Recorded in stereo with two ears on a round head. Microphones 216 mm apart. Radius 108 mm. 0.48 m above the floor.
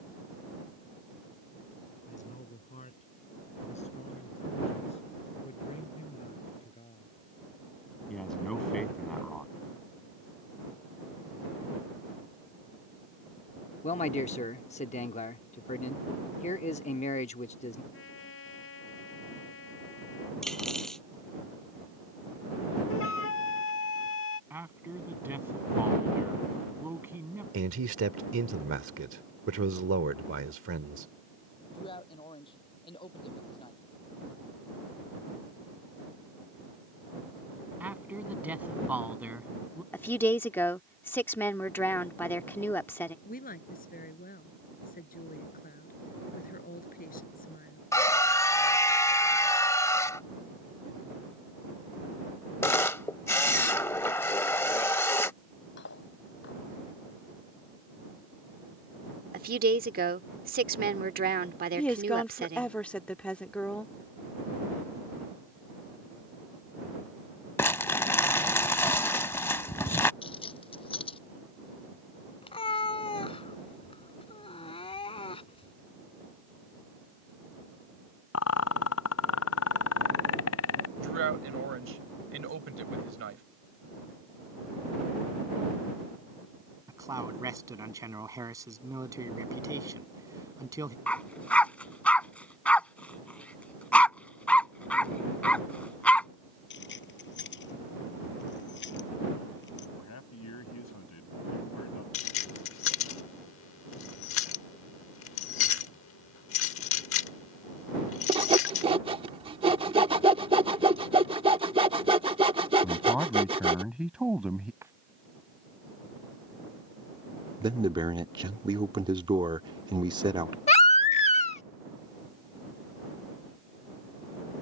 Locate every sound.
2.1 s a man speaking: 30° left (ahead or behind); by 7.2 s 25° left (ahead or behind)
8.1 s a man speaking: centre (ahead or behind)
13.8 s a man speaking: 30° left (ahead or behind)
17.9 s a trumpet: 55° left (ahead or behind)
20.4 s cutlery clinking: centre (ahead or behind)
22.9 s a flute: 60° left (ahead or behind)
24.5 s a man speaking: 10° right (ahead or behind)
27.5 s a man speaking: 55° right (ahead or behind)
31.7 s a man speaking: 20° left (ahead or behind)
37.8 s a man speaking: 5° right (ahead or behind)
39.9 s a woman speaking: 10° left (ahead or behind)
43.2 s a woman speaking: 35° left (ahead or behind)
47.9 s a scream: 15° left (ahead or behind)
52.6 s a camera shutter: 10° left (ahead or behind)
55.8 s cutlery clinking: 50° left (ahead or behind)
59.3 s a woman speaking: 40° right (ahead or behind)
61.8 s a woman speaking: 5° left (ahead or behind)
67.6 s crumpling: 10° left (ahead or behind)
70.2 s keys jangling: 25° left (ahead or behind)
72.4 s a cat meowing: 25° left (ahead or behind)
78.3 s a rattle: 60° left (ahead or behind)
81.0 s a man speaking: 55° right (ahead or behind)
86.9 s a man speaking: 15° right (ahead or behind)
91.1 s a dog barking: 5° left (ahead or behind)
96.7 s keys jangling: 50° left (ahead or behind)
100.0 s a man speaking: 75° left (ahead or behind)
102.1 s keys jangling: 60° left (ahead or behind)
108.3 s sawing: 25° right (ahead or behind)
112.8 s a man speaking: 5° right (ahead or behind)
114.8 s a drawer: 10° right (ahead or behind)
117.6 s a man speaking: 20° right (ahead or behind)
120.7 s a baby crying: 25° left (ahead or behind)